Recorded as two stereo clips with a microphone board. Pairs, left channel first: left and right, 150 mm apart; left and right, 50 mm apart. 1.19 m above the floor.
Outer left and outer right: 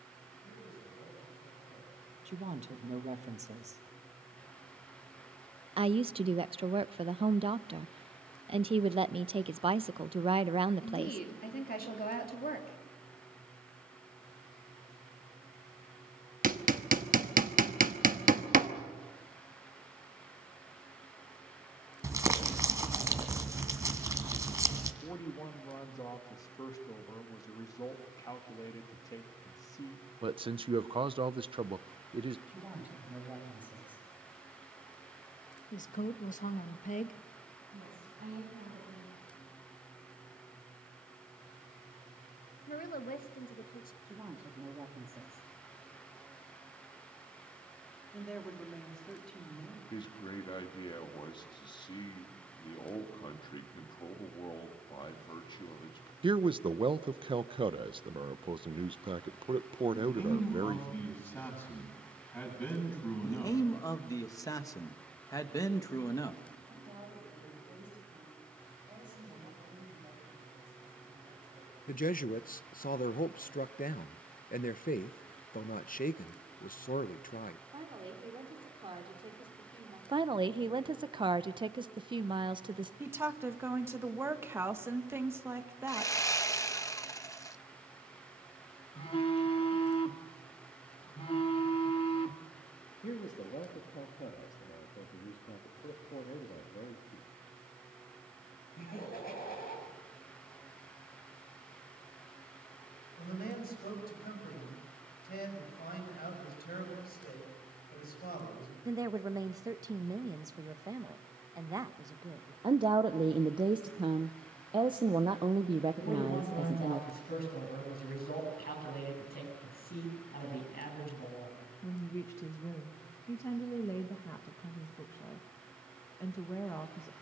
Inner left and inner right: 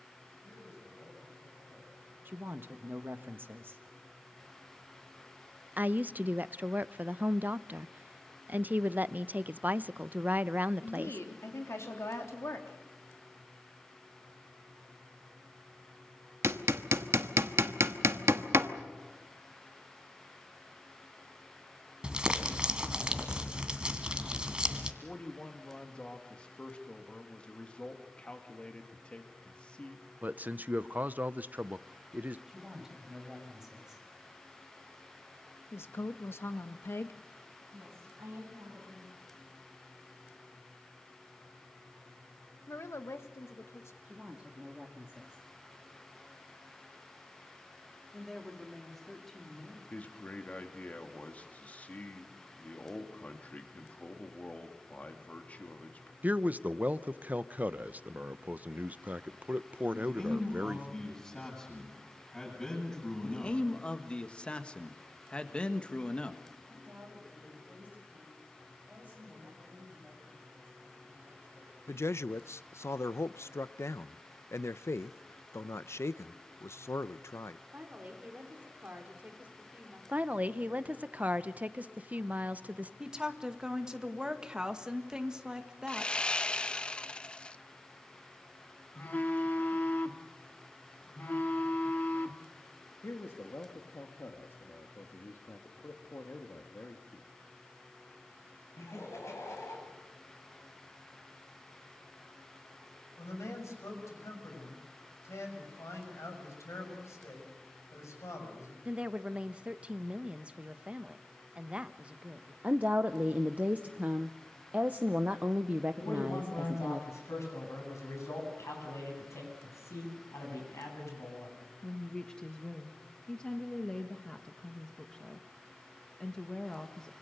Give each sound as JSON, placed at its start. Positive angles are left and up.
{"t": 0.4, "sound": "a man speaking", "side_deg": 75, "distance_m": 8.5}
{"t": 2.2, "sound": "a woman speaking", "side_deg": -50, "distance_m": 1.4}
{"t": 5.8, "sound": "a woman speaking", "side_deg": -40, "distance_m": 0.5}
{"t": 10.8, "sound": "a woman speaking", "side_deg": 80, "distance_m": 3.0}
{"t": 16.4, "sound": "hammering", "side_deg": -65, "distance_m": 1.1}
{"t": 22.0, "sound": "crumpling", "side_deg": -20, "distance_m": 2.0}
{"t": 25.0, "sound": "a man speaking", "side_deg": 25, "distance_m": 1.9}
{"t": 30.2, "sound": "a man speaking", "side_deg": -35, "distance_m": 0.6}
{"t": 32.5, "sound": "a woman speaking", "side_deg": -10, "distance_m": 6.0}
{"t": 35.7, "sound": "a woman speaking", "side_deg": 60, "distance_m": 1.1}
{"t": 37.7, "sound": "a woman speaking", "side_deg": -55, "distance_m": 8.0}
{"t": 42.7, "sound": "a woman speaking", "side_deg": 70, "distance_m": 1.6}
{"t": 44.0, "sound": "a woman speaking", "side_deg": -15, "distance_m": 1.9}
{"t": 48.1, "sound": "a woman speaking", "side_deg": 5, "distance_m": 3.5}
{"t": 49.9, "sound": "a man speaking", "side_deg": 30, "distance_m": 2.5}
{"t": 56.2, "sound": "a man speaking", "side_deg": -35, "distance_m": 0.7}
{"t": 59.9, "sound": "a man speaking", "side_deg": 10, "distance_m": 9.0}
{"t": 63.2, "sound": "a man speaking", "side_deg": 20, "distance_m": 1.6}
{"t": 66.7, "sound": "a woman speaking", "side_deg": -30, "distance_m": 8.5}
{"t": 71.9, "sound": "a man speaking", "side_deg": 65, "distance_m": 0.6}
{"t": 77.7, "sound": "a woman speaking", "side_deg": -35, "distance_m": 4.0}
{"t": 80.1, "sound": "a woman speaking", "side_deg": -35, "distance_m": 0.9}
{"t": 83.0, "sound": "a woman speaking", "side_deg": -15, "distance_m": 1.7}
{"t": 85.9, "sound": "sawing", "side_deg": 20, "distance_m": 0.7}
{"t": 89.0, "sound": "a phone buzzing", "side_deg": 40, "distance_m": 1.4}
{"t": 93.0, "sound": "a man speaking", "side_deg": 55, "distance_m": 1.6}
{"t": 98.8, "sound": "laughter", "side_deg": 80, "distance_m": 9.0}
{"t": 103.2, "sound": "a man speaking", "side_deg": 85, "distance_m": 6.5}
{"t": 108.8, "sound": "a woman speaking", "side_deg": -25, "distance_m": 1.0}
{"t": 112.6, "sound": "a woman speaking", "side_deg": -30, "distance_m": 0.8}
{"t": 116.0, "sound": "a man speaking", "side_deg": 85, "distance_m": 8.0}
{"t": 121.8, "sound": "a woman speaking", "side_deg": 20, "distance_m": 1.4}